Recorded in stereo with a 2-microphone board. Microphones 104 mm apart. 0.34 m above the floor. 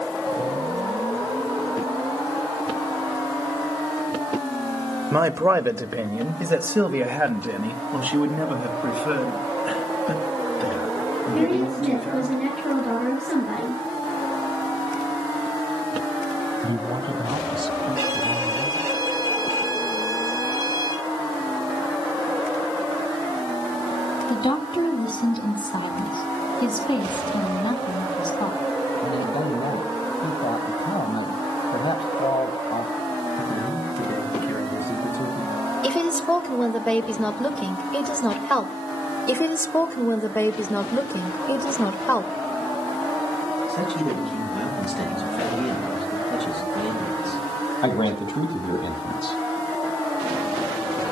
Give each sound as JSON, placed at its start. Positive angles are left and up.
{"t": 5.1, "sound": "a man speaking", "side_deg": -25, "distance_m": 0.9}
{"t": 11.3, "sound": "a woman speaking", "side_deg": 0, "distance_m": 5.5}
{"t": 16.6, "sound": "a man speaking", "side_deg": -50, "distance_m": 1.8}
{"t": 18.0, "sound": "a violin", "side_deg": -30, "distance_m": 6.0}
{"t": 24.3, "sound": "a woman speaking", "side_deg": 50, "distance_m": 3.0}
{"t": 29.0, "sound": "a man speaking", "side_deg": 55, "distance_m": 1.7}
{"t": 33.4, "sound": "a man speaking", "side_deg": 20, "distance_m": 5.0}
{"t": 35.8, "sound": "a woman speaking", "side_deg": 10, "distance_m": 1.5}
{"t": 39.3, "sound": "a woman speaking", "side_deg": 20, "distance_m": 0.9}
{"t": 43.7, "sound": "a man speaking", "side_deg": 5, "distance_m": 7.0}
{"t": 47.8, "sound": "a man speaking", "side_deg": 55, "distance_m": 2.5}